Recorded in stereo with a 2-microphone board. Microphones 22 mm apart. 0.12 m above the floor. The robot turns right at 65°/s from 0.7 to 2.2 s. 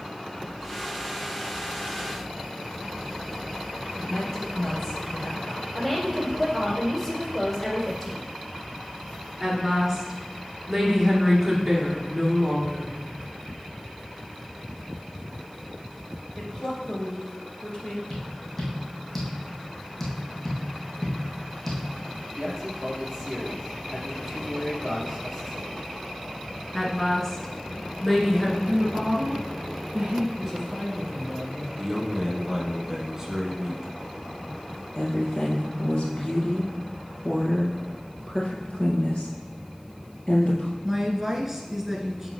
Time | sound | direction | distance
4.0 | a woman speaking | 25° left (ahead or behind) | 2.5 m
5.7 | a woman speaking | 10° left (ahead or behind) | 2.0 m
9.4 | a woman speaking | 10° right (ahead or behind) | 1.8 m
16.4 | a woman speaking | 40° left (ahead or behind) | 2 m
18.1 | tapping | 15° left (ahead or behind) | 2.5 m
22.4 | a man speaking | 5° right (ahead or behind) | 2.0 m
26.7 | a woman speaking | 15° left (ahead or behind) | 1.3 m
28.7 | a woman speaking | 35° right (ahead or behind) | 2.5 m
30.4 | a man speaking | 10° left (ahead or behind) | 1.8 m
31.8 | a man speaking | 25° right (ahead or behind) | 1.5 m
35.0 | a woman speaking | 55° left (ahead or behind) | 2.5 m
40.8 | a woman speaking | 20° right (ahead or behind) | 1.3 m